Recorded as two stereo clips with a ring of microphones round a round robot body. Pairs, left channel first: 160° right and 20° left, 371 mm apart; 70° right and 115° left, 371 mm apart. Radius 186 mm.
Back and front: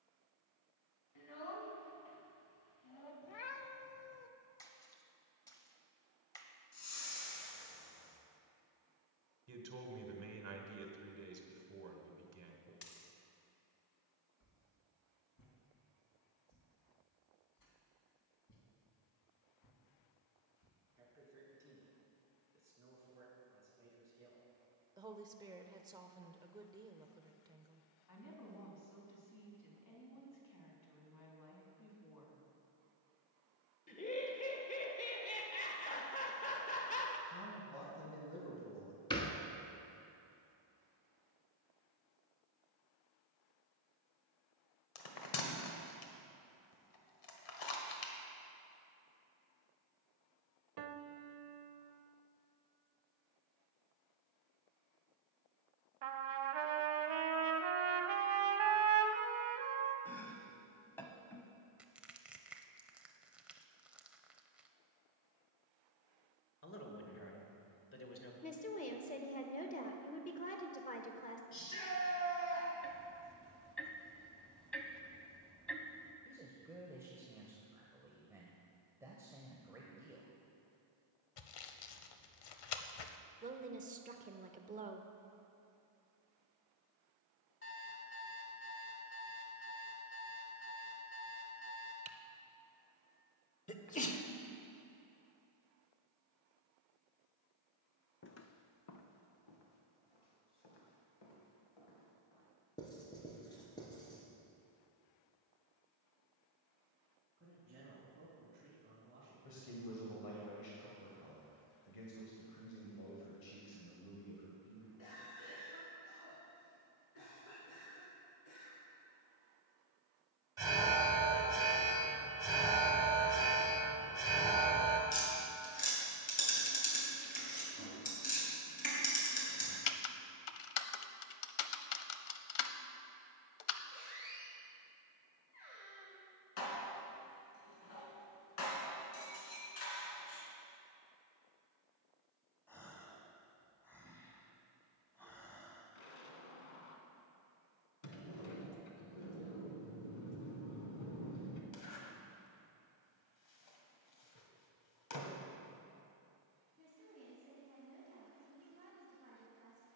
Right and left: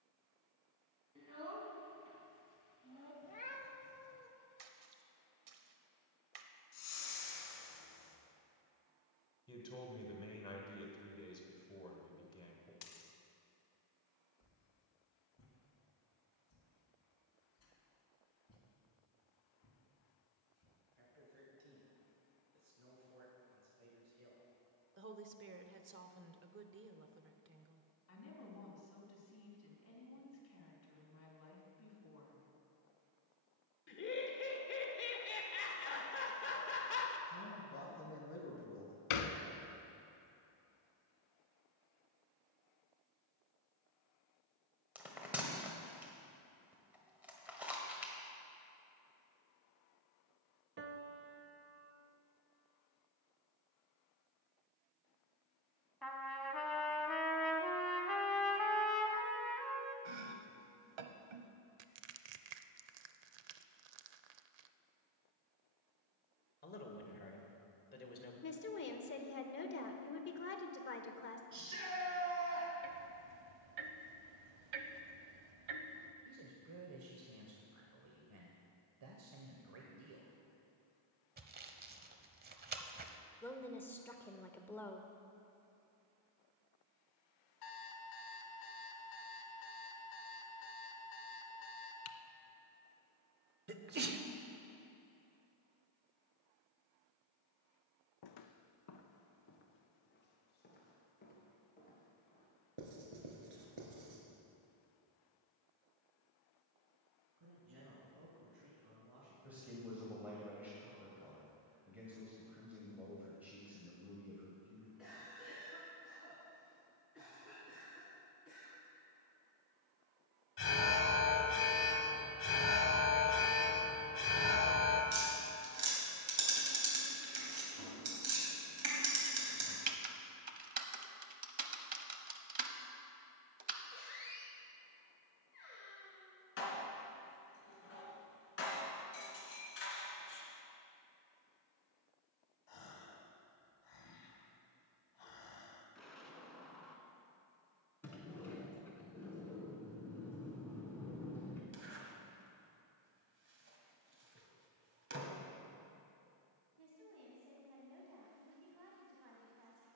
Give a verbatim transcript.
He had told me the main idea three days before we began. Chapter thirteen. The Snow Fort on Slatter's Hill. The Holy Spirit had softened a good deal of the rectangle. I never once so deceived in anyone's character in my life before. How about the deliverable? A little wouldn't hurt him, but there was no... Mister Williams said he had no doubt you would be glad to divide your class. Shit! He's as good as she's handsome, I believe, and that's saying a great deal. Loneliness struck him like a blow. Her skin was of a light reddish chocolate color. Against the crimson glow of her cheeks and the ruby of her beauty. Mister Williams said he had no doubt you would be glad to divide your class.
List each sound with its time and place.
1.1 s a child speaking: 170° right, 2.5 m
3.2 s a cat meowing: 135° right, 0.8 m
4.6 s a splash: 120° left, 1.2 m
6.7 s a whoosh: 110° right, 2 m
9.5 s a man speaking: 5° left, 1.8 m
12.8 s a dropped coin: 105° right, 1.3 m
14.4 s a whoosh: 120° right, 3 m
21.0 s a man speaking: 105° left, 4.5 m
25.0 s a woman speaking: 95° left, 0.9 m
28.1 s a woman speaking: 120° right, 3.5 m
33.9 s laughter: 100° right, 1.3 m
37.3 s a man speaking: 135° right, 3.5 m
39.1 s a thud: 80° right, 1.2 m
45.0 s a bell: 160° right, 1.7 m
50.8 s a piano: 55° left, 0.8 m
56.0 s a trumpet: 20° left, 1.1 m
60.0 s chopping: 120° left, 1.0 m
61.8 s crushing: 110° left, 0.6 m
66.6 s a man speaking: 120° right, 1.9 m
68.4 s a woman speaking: 105° right, 1.1 m
71.5 s a shout: 155° left, 4.5 m
72.8 s ticking: 115° left, 1.1 m
76.2 s a man speaking: 105° left, 1.4 m
81.4 s sawing: straight behind, 0.9 m
83.4 s a woman speaking: 5° left, 0.9 m
87.6 s an alarm clock: 100° right, 1.9 m
92.0 s typing on a keyboard: 40° right, 0.6 m
93.7 s a sneeze: 150° left, 1.1 m
98.2 s footsteps: 100° right, 1.0 m; by 102.5 s 140° right, 5.5 m
102.8 s writing: 125° left, 3 m
107.4 s a man speaking: 85° left, 3.5 m
109.4 s a man speaking: 165° right, 2.5 m
115.0 s a cough: 160° right, 4 m
120.6 s an alarm: 50° right, 2 m
125.1 s tapping: 135° left, 3 m
129.9 s typing on a keyboard: straight behind, 0.8 m
133.9 s a squeak: 130° right, 4.5 m
136.6 s dishes clattering: 130° right, 3 m
142.7 s a gasp: 75° right, 2 m
145.9 s an explosion: 155° right, 2.0 m
148.0 s a sliding door: 150° right, 2 m
151.7 s a zipper: 170° left, 1.9 m
156.8 s a woman speaking: 90° left, 2.5 m